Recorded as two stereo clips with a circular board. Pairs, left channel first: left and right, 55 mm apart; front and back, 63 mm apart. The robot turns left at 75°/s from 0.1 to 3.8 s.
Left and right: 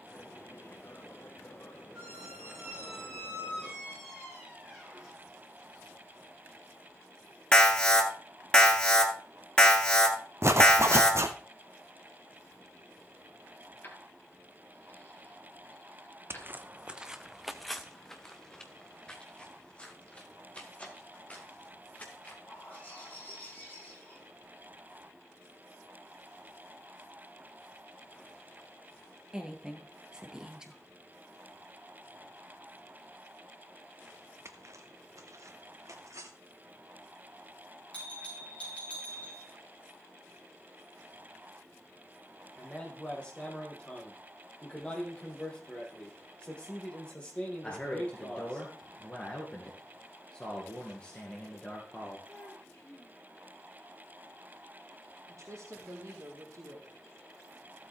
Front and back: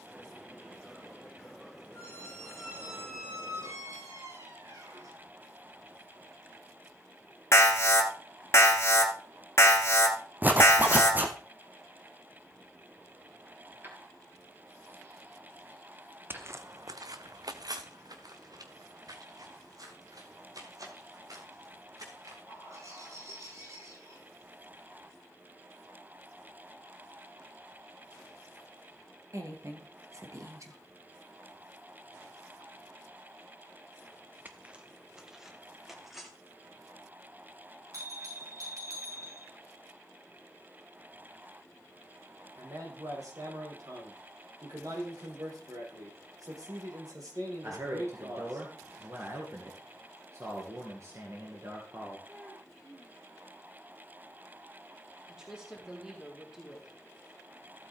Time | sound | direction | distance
1.9 | a squeak | 45° right | 9.5 m
7.5 | an alarm | 25° left | 1.8 m
10.4 | a zipper | 120° right | 1.2 m
13.8 | keys jangling | 130° left | 2 m
16.3 | footsteps | 125° right | 0.5 m
22.5 | a bird | 145° left | 8 m
29.3 | a woman speaking | 165° right | 2 m
34.5 | footsteps | 120° right | 0.7 m
37.9 | a bell | 155° left | 5.5 m
42.6 | a man speaking | 160° left | 4.5 m
47.6 | a man speaking | 155° left | 2.5 m
52.3 | a child speaking | 130° left | 2.5 m
55.3 | a woman speaking | 100° right | 4 m